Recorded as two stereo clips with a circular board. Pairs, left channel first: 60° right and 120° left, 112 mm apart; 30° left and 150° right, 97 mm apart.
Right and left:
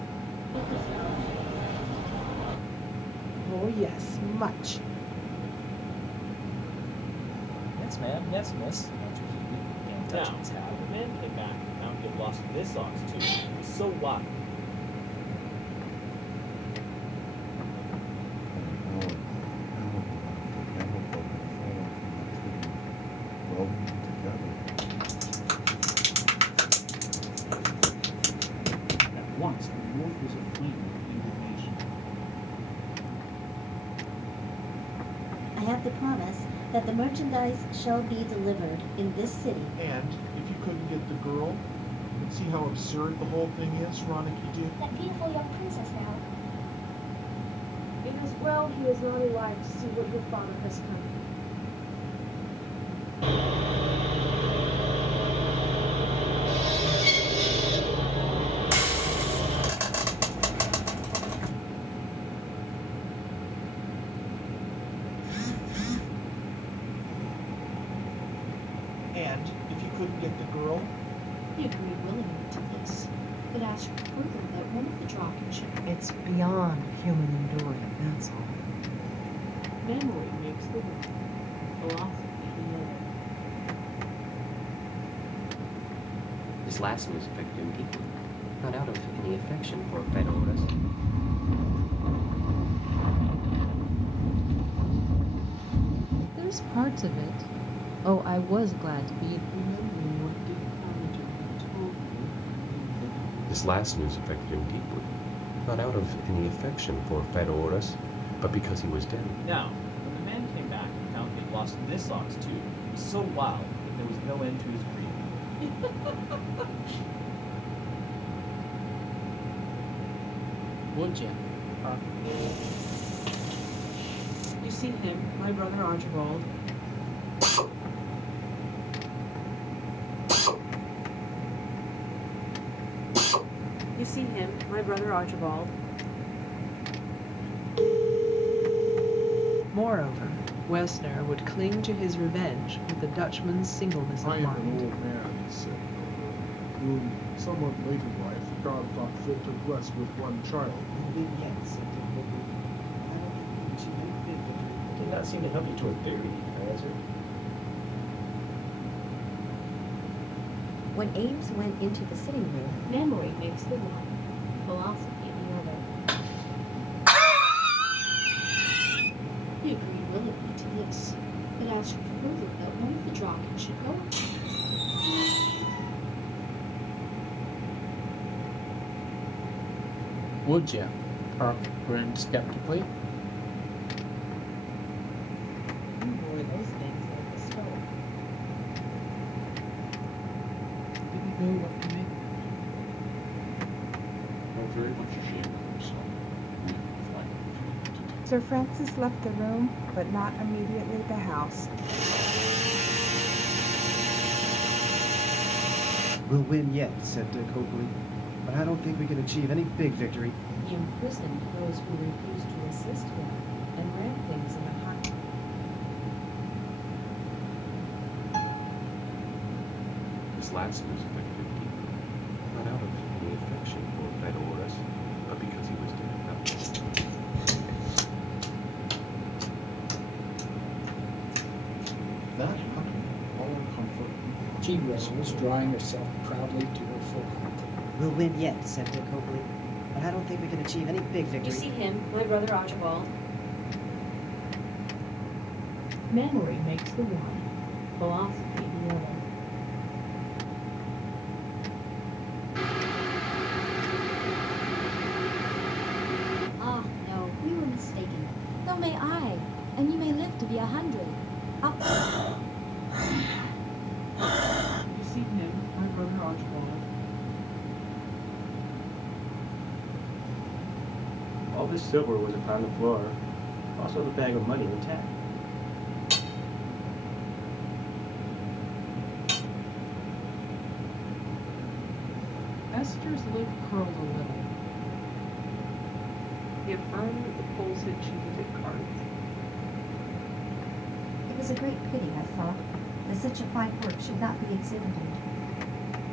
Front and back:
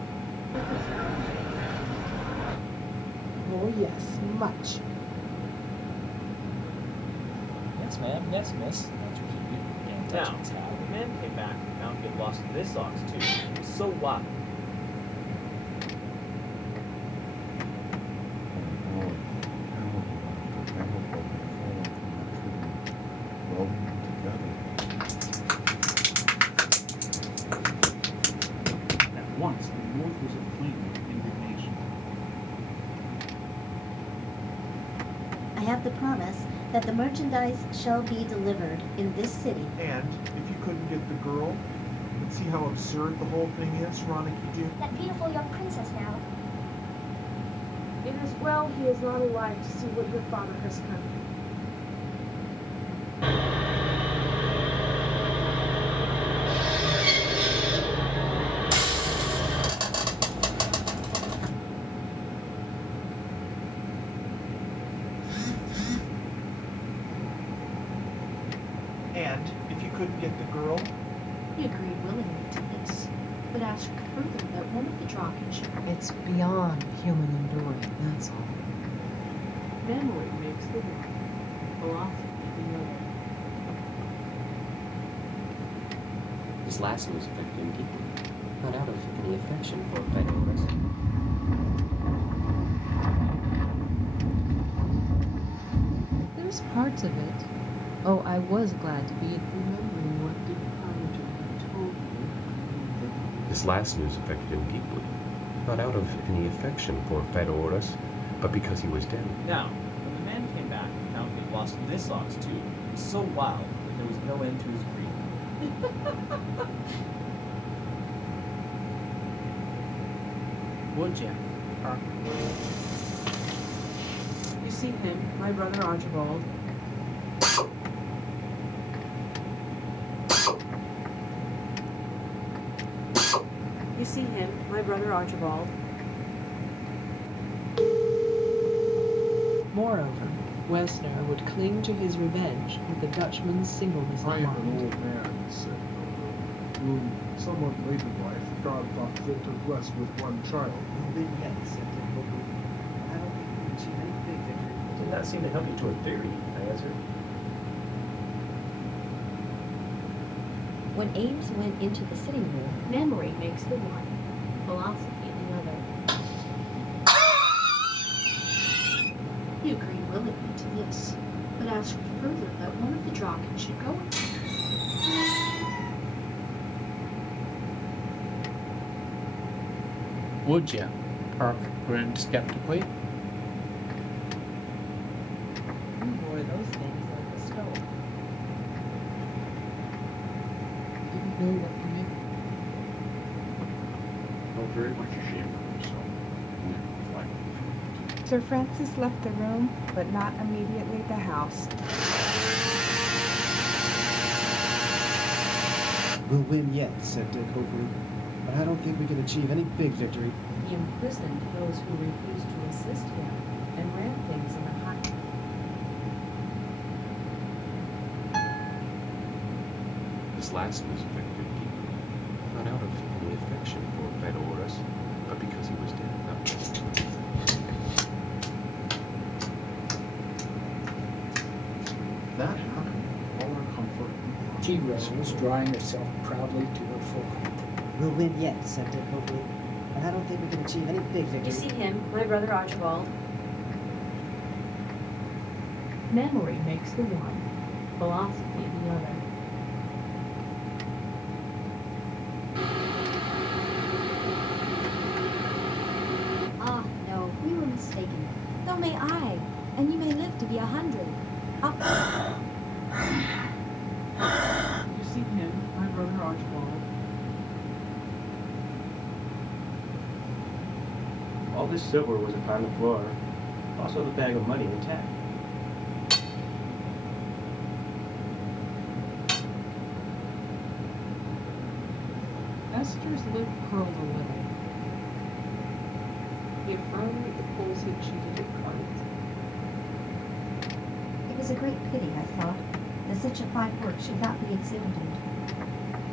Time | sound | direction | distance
0.5 | a sliding door | 135° left | 3 m
3.5 | a woman speaking | 155° right | 0.8 m
7.8 | a man speaking | 120° right | 0.9 m
10.1 | a man speaking | 140° left | 3.5 m
13.2 | a cat meowing | 105° left | 1.4 m
18.6 | a man speaking | 105° right | 0.9 m
24.8 | a crack | 140° left | 1.9 m
29.1 | a man speaking | 85° right | 0.8 m
35.6 | a woman speaking | 120° left | 1.1 m
39.8 | a man speaking | 150° left | 0.7 m
44.8 | a woman speaking | 125° left | 3.5 m
48.0 | a woman speaking | 115° left | 1.1 m
53.2 | sawing | 135° left | 2 m
58.7 | frying | 175° right | 1.6 m
65.2 | a phone buzzing | straight behind | 1.7 m
69.1 | a man speaking | 135° left | 1.8 m
71.6 | a woman speaking | 135° left | 1.8 m
75.9 | a woman speaking | 65° left | 0.7 m
79.8 | a woman speaking | 145° left | 2.0 m
86.7 | a man speaking | 140° right | 1.1 m
90.1 | snoring | 145° left | 4 m
96.4 | a woman speaking | 170° left | 0.5 m
99.5 | a woman speaking | 145° left | 2 m
103.5 | a man speaking | 20° right | 0.7 m
109.4 | a man speaking | 165° left | 1.3 m
115.6 | a giggle | 150° left | 3 m
120.9 | a man speaking | 150° left | 0.6 m
122.2 | breathing | 135° left | 3 m
124.6 | a woman speaking | 155° left | 2 m
127.4 | a drill | 125° left | 2.5 m
134.0 | a woman speaking | 10° right | 0.6 m
137.8 | a phone ringing | 125° left | 0.6 m
139.7 | a woman speaking | 155° right | 0.8 m
144.2 | a man speaking | 175° left | 1.2 m
150.9 | a man speaking | 135° left | 3.5 m
154.9 | a man speaking | 155° left | 2.5 m
160.9 | a woman speaking | 125° right | 0.9 m
162.9 | a woman speaking | 110° left | 3 m
166.1 | a cough | 165° right | 1.0 m
169.6 | a woman speaking | 115° left | 3 m
174.1 | a squeak | 120° left | 3 m
180.4 | a man speaking | 75° right | 0.8 m
186.0 | a woman speaking | 80° right | 0.6 m
191.0 | a man speaking | 60° left | 0.9 m
194.5 | a man speaking | 145° left | 2.5 m
198.3 | a woman speaking | 145° left | 0.5 m
201.8 | a blender | 130° left | 0.7 m
206.3 | a man speaking | 165° right | 0.9 m
210.6 | a woman speaking | 170° left | 2 m
215.0 | a finger snap | 145° left | 3 m
218.3 | a guitar | 125° left | 2 m
220.4 | a man speaking | 75° right | 0.7 m
226.4 | footsteps | 25° left | 1.1 m
232.2 | a man speaking | 135° left | 2.5 m
234.6 | a man speaking | 155° left | 2 m
238.0 | a man speaking | 155° right | 0.8 m
241.4 | a woman speaking | 145° left | 3.5 m
246.1 | a woman speaking | 115° left | 1.5 m
252.6 | boiling | 145° right | 1.0 m
256.6 | a woman speaking | 155° left | 2 m
258.7 | a woman speaking | 165° left | 0.9 m
261.8 | a gasp | 140° left | 1.1 m
264.9 | a woman speaking | 130° left | 1.1 m
271.5 | a man speaking | 175° left | 1.3 m
276.1 | hammering | 115° left | 0.9 m
282.7 | a woman speaking | 120° right | 1.1 m
286.6 | a woman speaking | 160° right | 1.4 m
291.3 | a woman speaking | 70° left | 0.9 m